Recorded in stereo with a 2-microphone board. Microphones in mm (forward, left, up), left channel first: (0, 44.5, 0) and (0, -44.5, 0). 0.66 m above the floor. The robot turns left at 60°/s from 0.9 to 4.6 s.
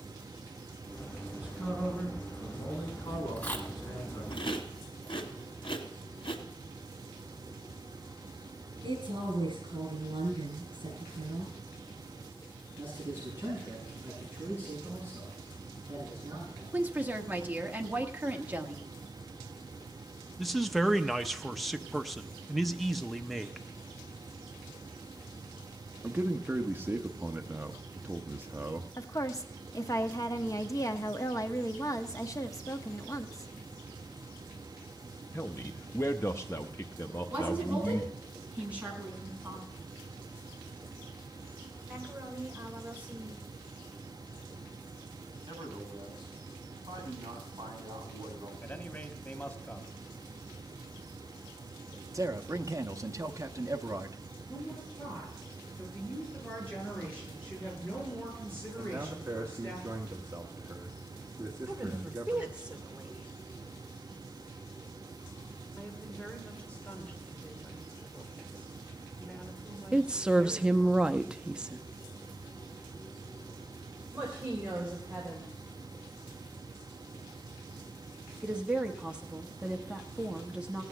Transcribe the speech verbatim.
Car over, only car wash. It's always cold in London, said the Colonel. As to this return trip, I could truly say also that it is not. Quince preserve, my dear, and white currant jelly. This is very nice for a sick person and is easily made. I'm getting fairly safe upon it now, he told Miss Howe. Of course, if I had had any idea how ill I really was, I should have spoken at once. Tell me, where dost thou pick them up, thou Ruby? Came sharply from the fog. Macaroni a la Rossini. Nevertheless, I do not find out what wrong. At any rate, they must come. Sarah, bring candles and tell Captain Everard. Who would have thought that the youth of our generation should have no more consideration? And now the Pharisees joined themselves to her to assist her in the government. Simply. I have been very much astonished today by Mister Wilkins. It serves him right, he said. What he knows of heaven. It is very possible that if that form does not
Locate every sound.
1.3 s a man speaking: 155° right, 7 m; by 4.4 s 20° left, 7 m
3.4 s chewing: 15° left (ahead or behind), 1.6 m; by 6.4 s 85° left, 1.6 m
8.8 s a woman speaking: 70° right (ahead or behind), 5 m
12.8 s a man speaking: 25° right (ahead or behind), 7 m
16.7 s a woman speaking: 20° right (ahead or behind), 1.2 m
20.4 s a man speaking: centre (ahead or behind), 0.7 m
26.0 s a man speaking: 20° right (ahead or behind), 0.7 m
29.0 s a woman speaking: 40° left (ahead or behind), 0.9 m
35.3 s a man speaking: 35° left (ahead or behind), 0.6 m
37.3 s a woman speaking: 20° right (ahead or behind), 5 m
41.9 s a woman speaking: 20° right (ahead or behind), 3 m
45.4 s a man speaking: 60° right (ahead or behind), 5.5 m
48.6 s a man speaking: 25° left (ahead or behind), 1.5 m
52.1 s a man speaking: 35° right (ahead or behind), 0.8 m
54.5 s a woman speaking: 20° left (ahead or behind), 9.5 m
58.8 s a man speaking: 30° right (ahead or behind), 1.2 m
61.7 s a woman speaking: 15° right (ahead or behind), 2.5 m
65.8 s a woman speaking: 15° left (ahead or behind), 2.0 m
69.9 s a woman speaking: 10° right (ahead or behind), 0.5 m
74.1 s a woman speaking: 20° right (ahead or behind), 3 m
78.4 s a woman speaking: 10° right (ahead or behind), 1.3 m